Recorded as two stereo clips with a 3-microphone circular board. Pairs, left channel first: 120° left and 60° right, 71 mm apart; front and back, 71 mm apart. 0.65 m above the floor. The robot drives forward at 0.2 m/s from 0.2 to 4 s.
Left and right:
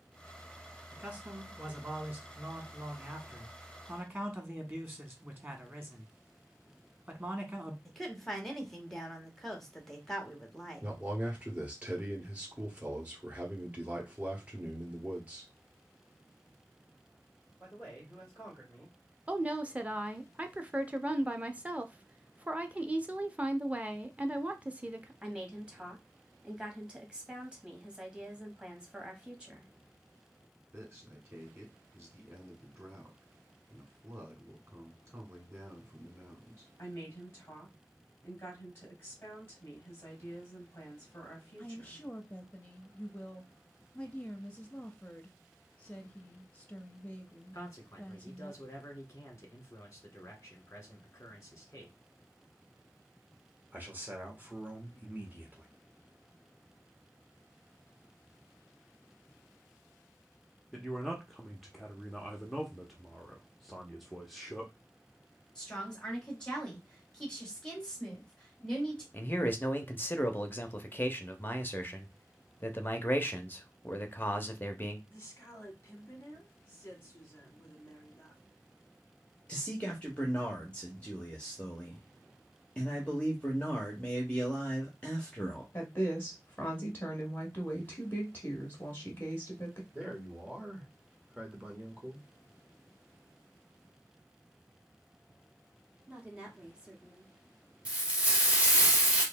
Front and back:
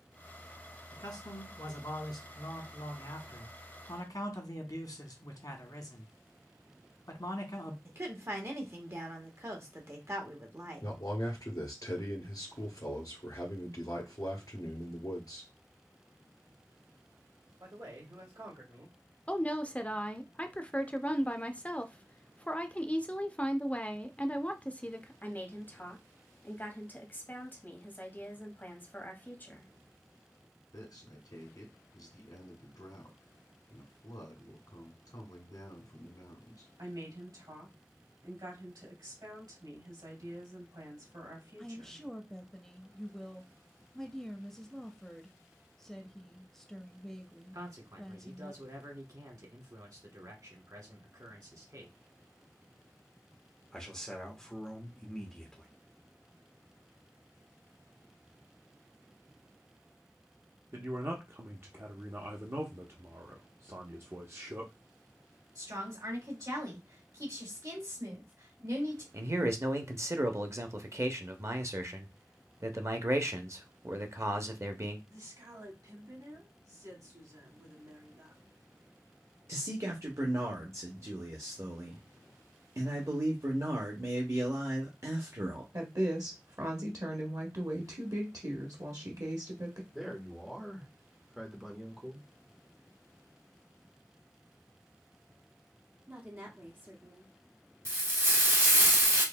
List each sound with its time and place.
0.9 s a man speaking: straight ahead, 1.8 m
7.8 s a woman speaking: 160° right, 1.1 m
10.8 s a man speaking: straight ahead, 1.7 m
17.6 s a man speaking: 165° right, 1.9 m
19.3 s a woman speaking: 35° right, 0.5 m
25.2 s a woman speaking: straight ahead, 1.0 m
30.7 s a man speaking: 10° right, 1.6 m
36.8 s a woman speaking: 175° left, 2.5 m
41.6 s a woman speaking: 80° left, 0.5 m
47.5 s a man speaking: 160° left, 1.7 m
53.7 s a man speaking: 80° right, 1.1 m
60.7 s a man speaking: 150° right, 0.7 m
65.5 s a woman speaking: 165° right, 3 m
69.1 s a man speaking: 165° left, 0.6 m
75.1 s a woman speaking: 170° left, 2.5 m
79.5 s a man speaking: 175° right, 0.8 m
85.7 s a woman speaking: 175° left, 1.0 m
89.9 s a man speaking: 110° right, 1.1 m
96.1 s a woman speaking: 125° right, 1.3 m
97.8 s frying: 135° right, 1.3 m